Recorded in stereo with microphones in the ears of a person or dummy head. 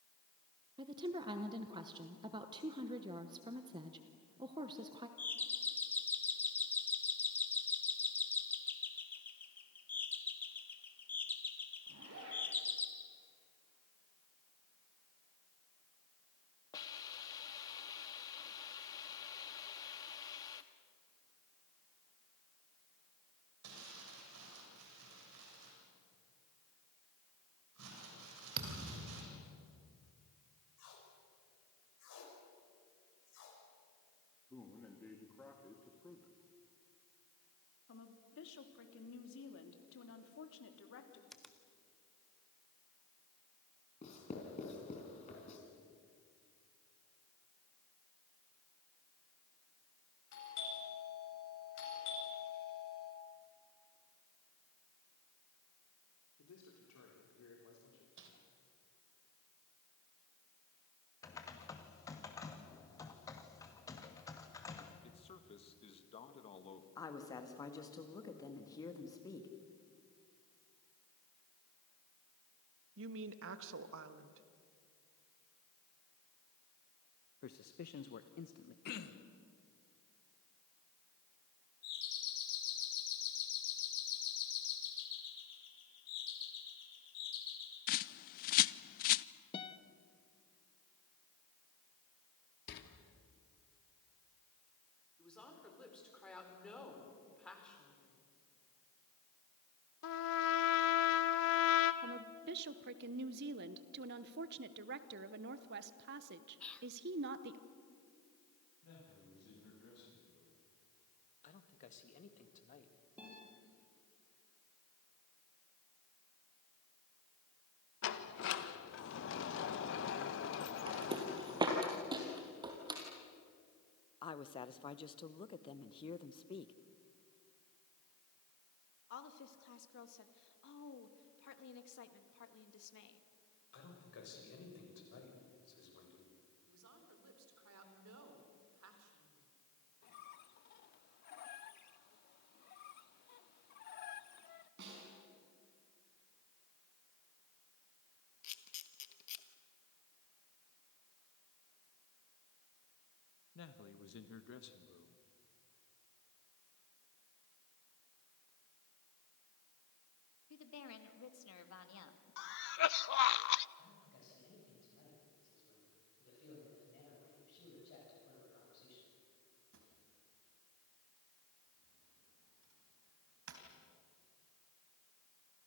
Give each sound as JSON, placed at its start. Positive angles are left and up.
{"t": 0.8, "sound": "a woman speaking", "side_deg": -20, "distance_m": 0.9}
{"t": 5.2, "sound": "a doorbell", "side_deg": 10, "distance_m": 1.4}
{"t": 11.9, "sound": "a zipper", "side_deg": -55, "distance_m": 7.0}
{"t": 16.7, "sound": "a hiss", "side_deg": 20, "distance_m": 1.2}
{"t": 23.6, "sound": "crumpling", "side_deg": -75, "distance_m": 7.5}
{"t": 28.6, "sound": "a thud", "side_deg": -50, "distance_m": 2.5}
{"t": 30.8, "sound": "tape being pulled", "side_deg": 75, "distance_m": 6.5}
{"t": 34.5, "sound": "a man speaking", "side_deg": 10, "distance_m": 2.5}
{"t": 37.9, "sound": "a woman speaking", "side_deg": 70, "distance_m": 3.0}
{"t": 41.3, "sound": "a finger snap", "side_deg": 5, "distance_m": 1.5}
{"t": 44.0, "sound": "writing", "side_deg": 35, "distance_m": 4.5}
{"t": 50.3, "sound": "a doorbell", "side_deg": 70, "distance_m": 10.0}
{"t": 56.4, "sound": "a man speaking", "side_deg": 85, "distance_m": 3.0}
{"t": 58.2, "sound": "crumpling", "side_deg": -65, "distance_m": 3.5}
{"t": 61.2, "sound": "typing on a keyboard", "side_deg": 20, "distance_m": 2.0}
{"t": 65.0, "sound": "a man speaking", "side_deg": 35, "distance_m": 2.0}
{"t": 67.0, "sound": "a woman speaking", "side_deg": 20, "distance_m": 1.6}
{"t": 73.0, "sound": "a woman speaking", "side_deg": -70, "distance_m": 1.2}
{"t": 77.4, "sound": "a man speaking", "side_deg": 50, "distance_m": 0.8}
{"t": 78.8, "sound": "throat clearing", "side_deg": 55, "distance_m": 1.3}
{"t": 81.8, "sound": "a doorbell", "side_deg": 80, "distance_m": 6.5}
{"t": 87.9, "sound": "a bird", "side_deg": 45, "distance_m": 0.6}
{"t": 89.5, "sound": "a guitar", "side_deg": 30, "distance_m": 1.2}
{"t": 92.7, "sound": "a door slam", "side_deg": 55, "distance_m": 2.5}
{"t": 95.2, "sound": "a woman speaking", "side_deg": 5, "distance_m": 4.5}
{"t": 100.0, "sound": "a trumpet", "side_deg": 65, "distance_m": 1.5}
{"t": 102.0, "sound": "a woman speaking", "side_deg": -50, "distance_m": 0.9}
{"t": 106.6, "sound": "whispering", "side_deg": 5, "distance_m": 1.4}
{"t": 108.8, "sound": "a man speaking", "side_deg": 90, "distance_m": 7.0}
{"t": 111.4, "sound": "a man speaking", "side_deg": 40, "distance_m": 2.0}
{"t": 113.2, "sound": "a guitar", "side_deg": -5, "distance_m": 7.0}
{"t": 118.0, "sound": "a sliding door", "side_deg": 60, "distance_m": 1.6}
{"t": 120.9, "sound": "footsteps", "side_deg": -25, "distance_m": 1.8}
{"t": 124.2, "sound": "a woman speaking", "side_deg": 30, "distance_m": 1.1}
{"t": 129.1, "sound": "a woman speaking", "side_deg": 65, "distance_m": 2.0}
{"t": 133.7, "sound": "a man speaking", "side_deg": 60, "distance_m": 6.0}
{"t": 136.7, "sound": "a woman speaking", "side_deg": -80, "distance_m": 3.5}
{"t": 140.0, "sound": "a squeak", "side_deg": 45, "distance_m": 1.0}
{"t": 144.8, "sound": "a snare drum", "side_deg": -60, "distance_m": 7.5}
{"t": 148.4, "sound": "a camera shutter", "side_deg": 40, "distance_m": 1.3}
{"t": 153.6, "sound": "a man speaking", "side_deg": 65, "distance_m": 1.2}
{"t": 160.5, "sound": "a woman speaking", "side_deg": 80, "distance_m": 2.0}
{"t": 162.4, "sound": "a cough", "side_deg": 60, "distance_m": 0.7}
{"t": 163.8, "sound": "a man speaking", "side_deg": 55, "distance_m": 7.5}
{"t": 169.7, "sound": "a drawer", "side_deg": -65, "distance_m": 3.0}